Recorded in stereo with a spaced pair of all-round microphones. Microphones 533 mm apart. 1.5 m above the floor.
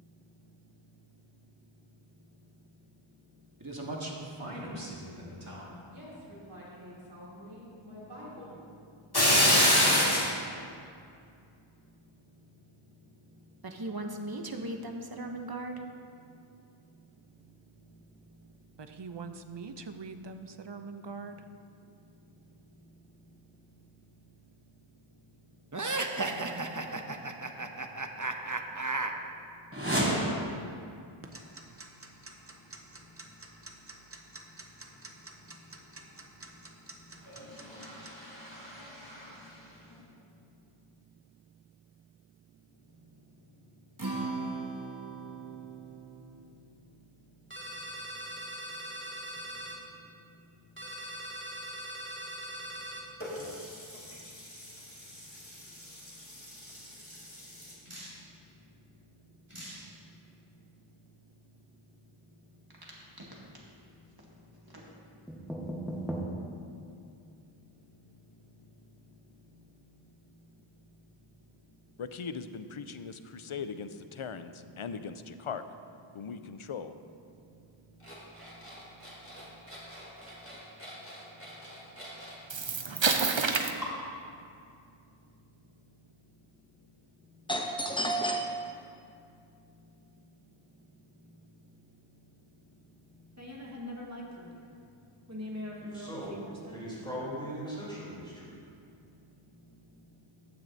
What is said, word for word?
It is a much finer city than the town. Yes, replied King solemnly, my Bible. But he wants me to read them, said Ermengarde. But he wants me to read them, said Ermengarde. Rakid has been preaching this crusade against the Terrans and against Jakark, whom we control. Diana had never liked him. When the American So, it is probably an exception.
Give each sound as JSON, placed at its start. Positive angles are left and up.
{"t": 3.6, "sound": "a man speaking", "side_deg": -35, "distance_m": 1.4}
{"t": 5.9, "sound": "a woman speaking", "side_deg": -65, "distance_m": 2.5}
{"t": 9.1, "sound": "breaking glass", "side_deg": 45, "distance_m": 1.4}
{"t": 13.6, "sound": "a woman speaking", "side_deg": -45, "distance_m": 0.7}
{"t": 18.8, "sound": "a woman speaking", "side_deg": -55, "distance_m": 0.5}
{"t": 25.7, "sound": "laughter", "side_deg": -35, "distance_m": 0.7}
{"t": 29.7, "sound": "a whoosh", "side_deg": -25, "distance_m": 1.4}
{"t": 31.2, "sound": "ticking", "side_deg": -25, "distance_m": 0.6}
{"t": 37.1, "sound": "a toilet flushing", "side_deg": 55, "distance_m": 3.5}
{"t": 44.0, "sound": "a guitar", "side_deg": -40, "distance_m": 1.1}
{"t": 47.5, "sound": "a ringtone", "side_deg": -20, "distance_m": 1.3}
{"t": 53.2, "sound": "a running tap", "side_deg": 25, "distance_m": 1.9}
{"t": 57.9, "sound": "dripping", "side_deg": -70, "distance_m": 4.0}
{"t": 62.7, "sound": "a crack", "side_deg": -45, "distance_m": 1.4}
{"t": 65.3, "sound": "knocking", "side_deg": 0, "distance_m": 1.1}
{"t": 72.0, "sound": "a man speaking", "side_deg": 65, "distance_m": 0.5}
{"t": 78.0, "sound": "an alarm clock", "side_deg": 25, "distance_m": 2.5}
{"t": 82.5, "sound": "an explosion", "side_deg": -60, "distance_m": 0.6}
{"t": 83.8, "sound": "dripping", "side_deg": -5, "distance_m": 1.6}
{"t": 87.5, "sound": "a doorbell", "side_deg": 10, "distance_m": 0.6}
{"t": 93.4, "sound": "a woman speaking", "side_deg": -30, "distance_m": 1.5}
{"t": 95.8, "sound": "a man speaking", "side_deg": 10, "distance_m": 3.5}